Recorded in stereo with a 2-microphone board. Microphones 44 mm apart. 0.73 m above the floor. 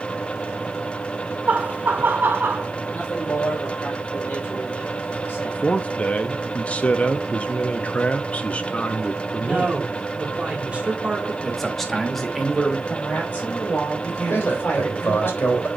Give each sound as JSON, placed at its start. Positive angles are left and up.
{"t": 1.5, "sound": "laughter", "side_deg": -35, "distance_m": 0.6}
{"t": 2.9, "sound": "a man speaking", "side_deg": 50, "distance_m": 3.5}
{"t": 5.4, "sound": "a man speaking", "side_deg": 30, "distance_m": 0.6}
{"t": 9.4, "sound": "a man speaking", "side_deg": -30, "distance_m": 1.6}
{"t": 11.4, "sound": "a man speaking", "side_deg": 5, "distance_m": 1.5}
{"t": 12.9, "sound": "a woman speaking", "side_deg": 35, "distance_m": 5.0}
{"t": 14.3, "sound": "a man speaking", "side_deg": 65, "distance_m": 3.0}